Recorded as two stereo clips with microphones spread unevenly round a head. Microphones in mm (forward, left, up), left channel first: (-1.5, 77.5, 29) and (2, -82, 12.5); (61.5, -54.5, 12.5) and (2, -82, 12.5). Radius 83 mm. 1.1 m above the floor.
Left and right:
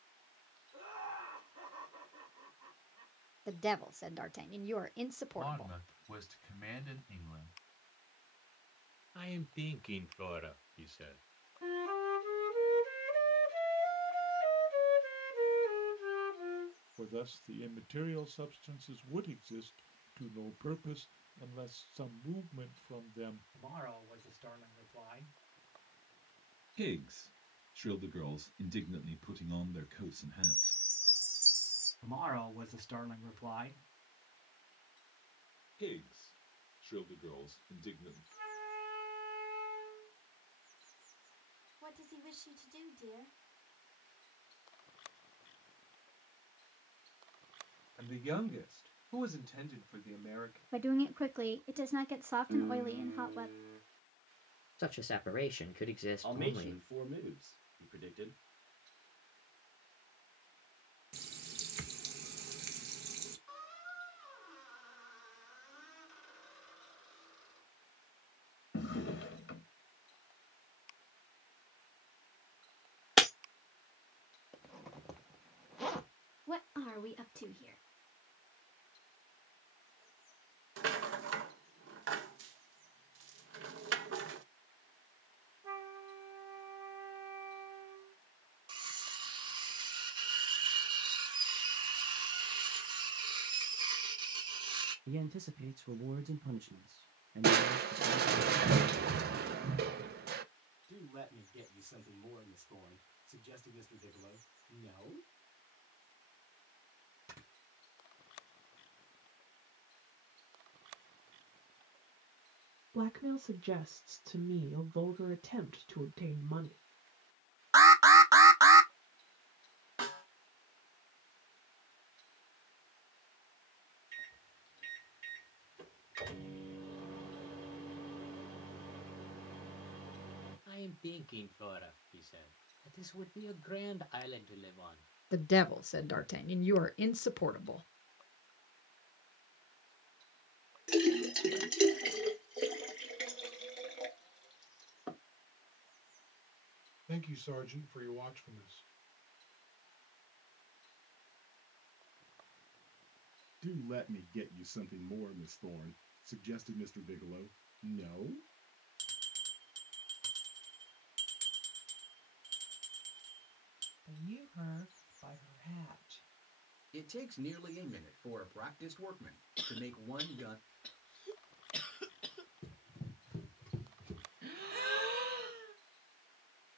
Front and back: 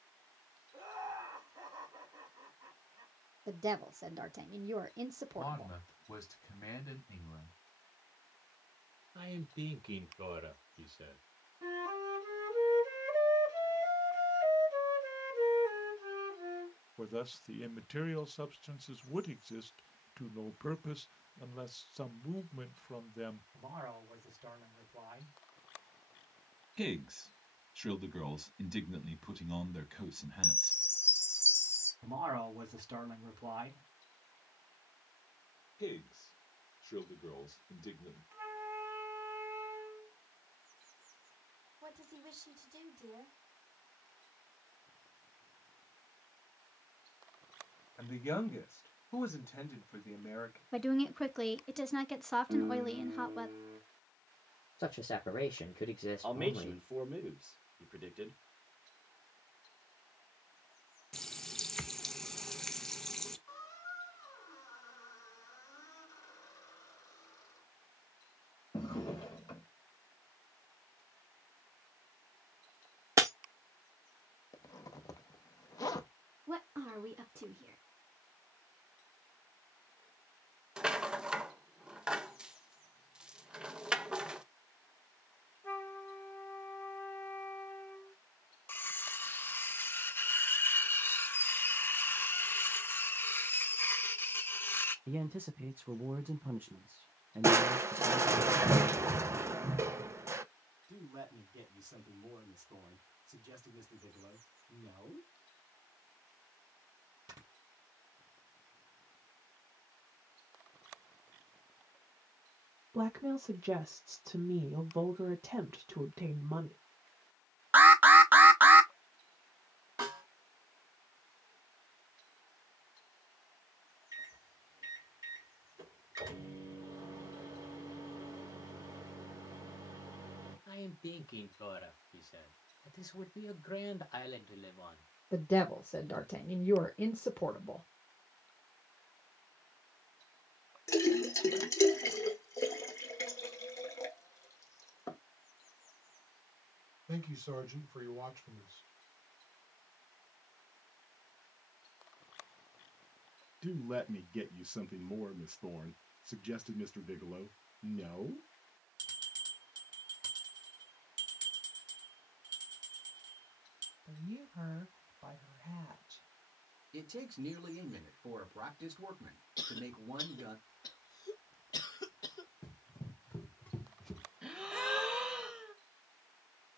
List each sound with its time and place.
0.7 s laughter: 150° right, 3.5 m
3.5 s a woman speaking: 175° right, 0.6 m
5.4 s a man speaking: straight ahead, 2 m
9.2 s a man speaking: straight behind, 0.8 m
11.6 s a flute: 150° right, 3 m
17.0 s a man speaking: 65° right, 0.7 m
23.5 s a man speaking: 135° right, 3.5 m
26.8 s a man speaking: 75° right, 1.3 m
30.4 s a chime: 20° right, 0.8 m
32.0 s a man speaking: 155° right, 2.5 m
35.8 s a man speaking: 30° left, 1.3 m
38.3 s a flute: 115° right, 0.6 m
41.8 s a woman speaking: 145° right, 4 m
48.0 s a man speaking: 15° right, 1.6 m
50.7 s a woman speaking: 55° right, 0.5 m
52.5 s a piano: 135° right, 2 m
54.8 s a man speaking: 50° left, 0.6 m
56.2 s a man speaking: 85° right, 1.1 m
61.1 s a running tap: 60° right, 0.6 m
63.5 s a squeak: 10° left, 1.9 m
68.7 s a drawer: 75° left, 0.7 m
73.2 s breaking glass: 175° left, 0.6 m
74.5 s a zipper: straight ahead, 0.9 m
76.5 s a woman speaking: straight behind, 0.8 m
80.8 s a rattle: 75° right, 0.6 m
85.6 s a flute: 15° right, 1.0 m
88.7 s cutlery clinking: 25° right, 0.5 m
95.1 s a man speaking: 95° right, 0.5 m
97.4 s crushing: 110° right, 0.5 m
100.9 s a man speaking: 145° right, 3.5 m
107.3 s snoring: 160° right, 3 m
112.9 s a woman speaking: 105° right, 0.7 m
117.7 s an alarm: 130° right, 0.7 m
120.0 s a snare drum: 150° right, 4 m
124.1 s a microwave: 130° right, 4 m
130.7 s a man speaking: 25° left, 1.1 m
135.3 s a woman speaking: 95° left, 0.5 m
140.9 s a splash: 5° right, 1.5 m
147.1 s a man speaking: 135° right, 3.5 m
153.6 s a man speaking: 80° right, 0.7 m
159.0 s a bell: 155° right, 2.5 m
164.1 s a woman speaking: 140° right, 4 m
166.9 s a man speaking: 160° right, 2.5 m
169.6 s a cough: 5° left, 0.9 m
172.6 s running footsteps: 45° left, 1.9 m; by 174.2 s 100° right, 1.1 m
174.4 s a gasp: 80° right, 1.3 m